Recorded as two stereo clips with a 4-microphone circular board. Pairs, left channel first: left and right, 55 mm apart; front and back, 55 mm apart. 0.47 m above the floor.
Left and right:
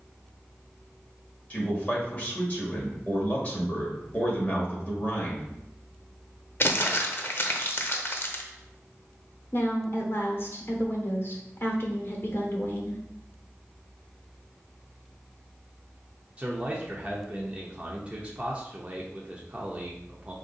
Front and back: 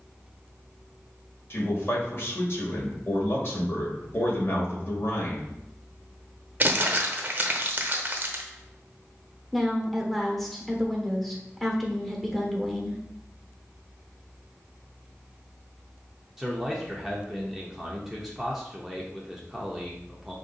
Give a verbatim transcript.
She will fight for Switzerland or Luxembourg or the mouth of the Rhine. Now, at last, at the windows, afternoon had begun to wane. Sir Leicester had been inclined to expostulate with his colleague upon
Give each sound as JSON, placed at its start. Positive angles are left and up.
{"t": 1.5, "sound": "a man speaking", "azimuth_deg": 35, "distance_m": 1.6}
{"t": 6.6, "sound": "crumpling", "azimuth_deg": 130, "distance_m": 0.7}
{"t": 9.5, "sound": "a woman speaking", "azimuth_deg": 85, "distance_m": 1.0}
{"t": 16.4, "sound": "a man speaking", "azimuth_deg": -100, "distance_m": 0.7}